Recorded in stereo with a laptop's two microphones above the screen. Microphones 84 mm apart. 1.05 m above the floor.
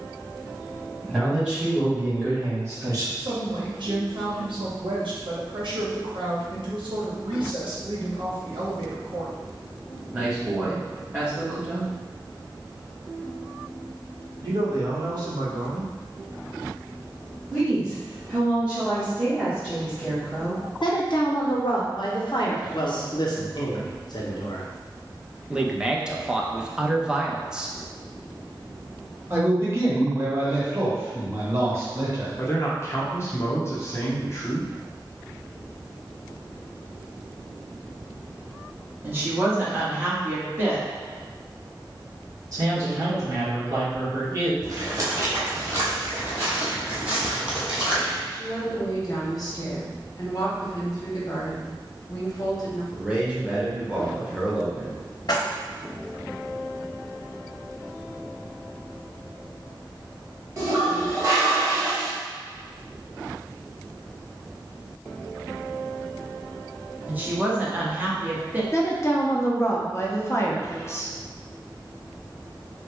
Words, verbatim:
Now that she will be in good hands. Suddenly, Jim found himself wedged by the pressure of the crowd into a sort of recess leading off the elevator corridor. Nice boy, asked Uncle John. Do you know the outhouse in my garden? Please, how long shall I stay? Asked Jimmy Scarecrow. Let it down on the rug by the fire. Well, listen, anyway, said Medora. Lady Magda fought with utter violence. I will begin where I left off in my last letter. Are there not countless modes of saying the truth? And she wasn't unhappy a bit. Sam's account of the matter, replied Herbert, is... She led the way down the stair and walked with him through the garden, wing folded in a... Rage Madame Duval, her lover. And she wasn't unhappy a bit. Let it down on the rug by the fireplace.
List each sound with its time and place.
1.0 s a man speaking: 5° right (ahead or behind), 1.7 m; by 3.1 s 45° right (ahead or behind), 1.3 m
3.2 s a woman speaking: 75° right (ahead or behind), 1.1 m
10.1 s a man speaking: 25° right (ahead or behind), 1.2 m
14.4 s a man speaking: 55° right (ahead or behind), 1.4 m
17.5 s a woman speaking: 15° right (ahead or behind), 1.2 m
20.8 s a woman speaking: 70° left (ahead or behind), 0.7 m
22.7 s a man speaking: 60° left (ahead or behind), 0.7 m
25.5 s a man speaking: 10° right (ahead or behind), 0.6 m
29.3 s a man speaking: 30° right (ahead or behind), 0.9 m
32.4 s a man speaking: 35° left (ahead or behind), 0.8 m
39.0 s a woman speaking: 25° right (ahead or behind), 1.4 m
42.5 s a man speaking: 45° right (ahead or behind), 1.5 m
44.6 s footsteps: 40° right (ahead or behind), 1.3 m; by 48.2 s 10° right (ahead or behind), 1.9 m
48.3 s a woman speaking: 45° left (ahead or behind), 1.0 m
52.9 s a man speaking: 15° right (ahead or behind), 0.8 m
55.3 s keys jangling: 55° left (ahead or behind), 0.7 m
60.6 s a toilet flushing: 45° right (ahead or behind), 1.2 m
67.1 s a woman speaking: 20° right (ahead or behind), 0.7 m
68.7 s a woman speaking: 35° left (ahead or behind), 0.6 m